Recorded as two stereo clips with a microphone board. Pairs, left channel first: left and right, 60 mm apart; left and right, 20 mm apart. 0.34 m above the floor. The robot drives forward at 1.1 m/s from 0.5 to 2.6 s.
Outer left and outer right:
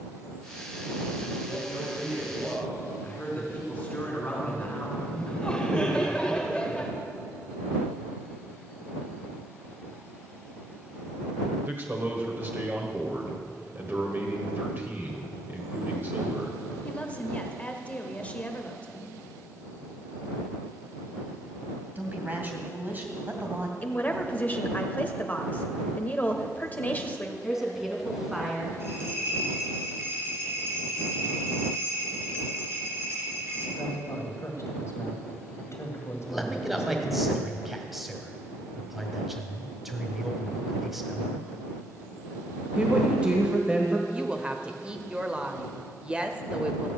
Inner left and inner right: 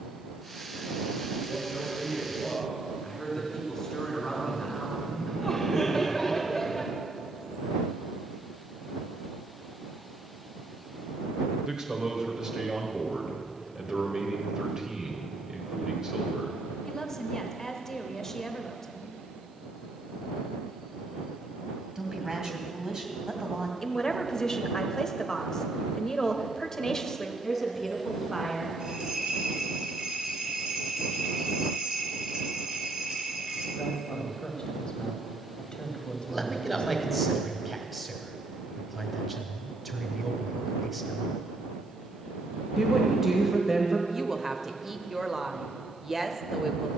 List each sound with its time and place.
1.4 s a man speaking: 65° right (ahead or behind), 5.5 m; by 2.8 s 70° right (ahead or behind), 5.5 m
3.0 s a man speaking: 30° left (ahead or behind), 3 m
5.0 s laughter: 15° left (ahead or behind), 1.6 m
11.7 s a man speaking: 35° right (ahead or behind), 1.3 m
16.9 s a woman speaking: 20° left (ahead or behind), 1.1 m
21.9 s a woman speaking: 35° right (ahead or behind), 2 m
23.8 s a woman speaking: 30° left (ahead or behind), 1.1 m
27.4 s a woman speaking: 5° right (ahead or behind), 2.5 m
28.8 s a bell: 45° right (ahead or behind), 3 m
33.8 s a woman speaking: 50° left (ahead or behind), 1.9 m
36.3 s a man speaking: 5° right (ahead or behind), 1.6 m
42.8 s a woman speaking: 20° right (ahead or behind), 1.2 m
44.1 s a woman speaking: 20° right (ahead or behind), 0.9 m